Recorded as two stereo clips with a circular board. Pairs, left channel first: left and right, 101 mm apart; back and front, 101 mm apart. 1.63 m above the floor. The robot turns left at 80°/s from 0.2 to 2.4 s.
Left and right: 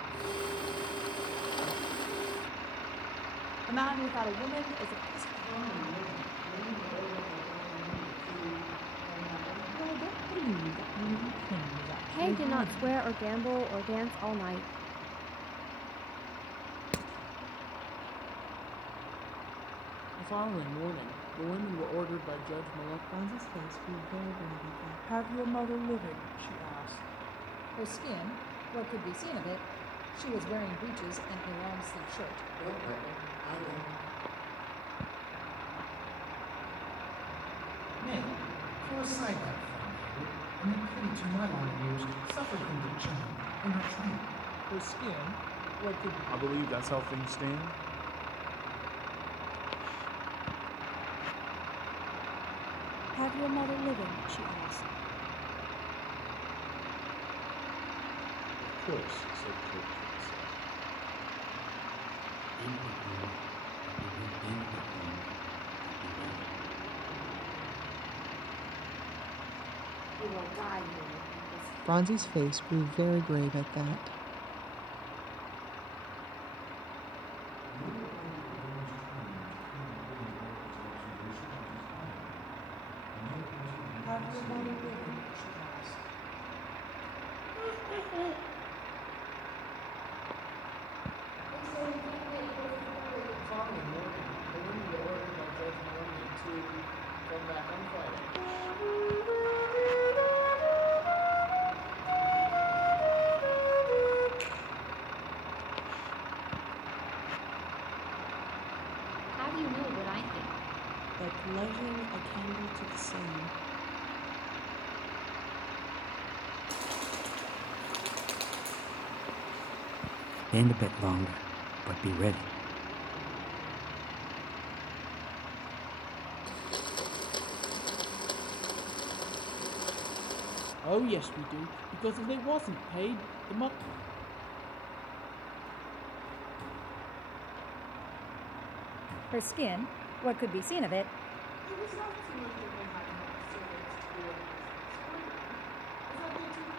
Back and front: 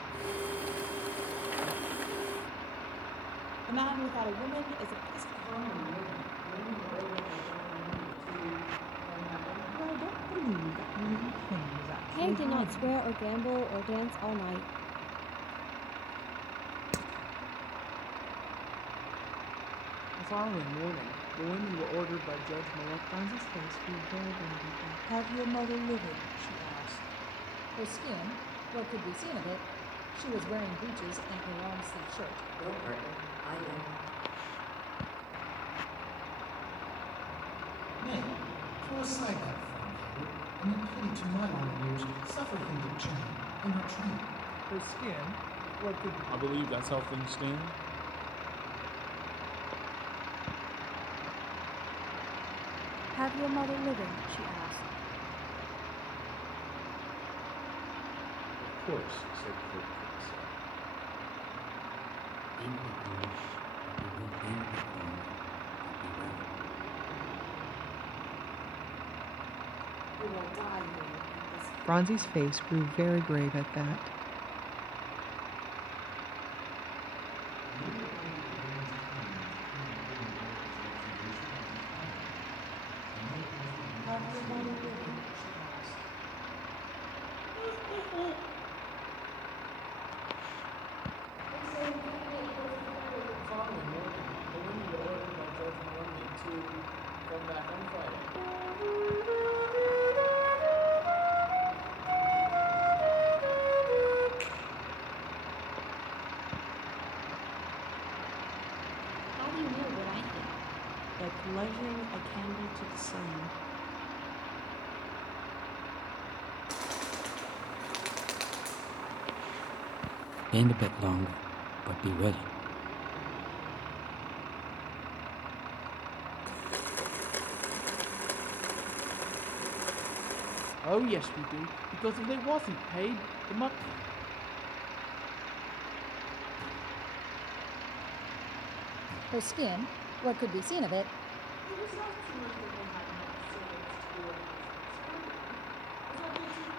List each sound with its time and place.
3.7 s a woman speaking: 5° right, 2 m
5.3 s a woman speaking: 85° left, 9.5 m
9.7 s a woman speaking: 55° left, 1.3 m
12.2 s a woman speaking: 165° right, 0.5 m
16.9 s hammering: 25° left, 1.0 m
20.2 s a woman speaking: 130° left, 1.1 m
23.1 s a woman speaking: 95° right, 1.6 m
25.1 s a woman speaking: 165° left, 1.8 m
27.8 s a woman speaking: 45° left, 1.9 m
32.6 s a woman speaking: 110° left, 7 m
38.0 s a man speaking: 165° right, 9 m
44.7 s a woman speaking: 105° left, 1.5 m
46.3 s a man speaking: 30° right, 1.1 m
53.1 s a woman speaking: 75° left, 0.6 m
58.6 s a man speaking: 105° left, 2 m
62.6 s a man speaking: 80° right, 5 m
64.4 s a man speaking: 115° left, 3.5 m
70.2 s a woman speaking: 165° left, 5 m
71.8 s a woman speaking: 75° right, 0.5 m
77.7 s a man speaking: 120° left, 9.5 m
84.0 s a woman speaking: 45° left, 8.5 m
87.5 s laughter: 165° right, 2 m
91.5 s a woman speaking: 140° left, 8 m
93.4 s a woman speaking: 45° left, 7 m
98.4 s a flute: 45° left, 1.9 m
104.4 s a finger snap: 65° left, 8 m
109.4 s a woman speaking: 10° right, 1.8 m
111.2 s a woman speaking: 100° right, 1.7 m
116.7 s a bird: 85° right, 4 m
120.5 s a man speaking: 25° right, 0.6 m
126.5 s a blender: 115° left, 0.6 m
130.8 s a woman speaking: 100° left, 0.9 m
133.8 s a cupboard door: 55° left, 7 m
139.3 s a woman speaking: 25° left, 0.5 m
141.7 s a woman speaking: 140° left, 6.5 m